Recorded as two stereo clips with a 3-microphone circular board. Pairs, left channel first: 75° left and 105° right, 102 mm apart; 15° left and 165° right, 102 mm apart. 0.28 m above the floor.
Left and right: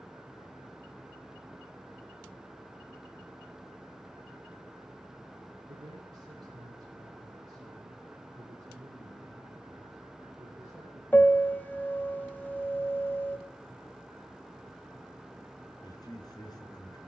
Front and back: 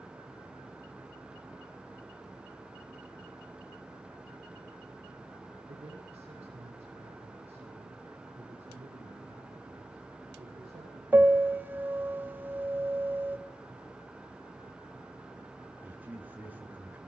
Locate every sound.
5.7 s a man speaking: 155° right, 6.5 m; by 11.0 s 175° left, 4.5 m
11.1 s a piano: 135° left, 0.9 m
15.8 s a man speaking: 120° left, 3.5 m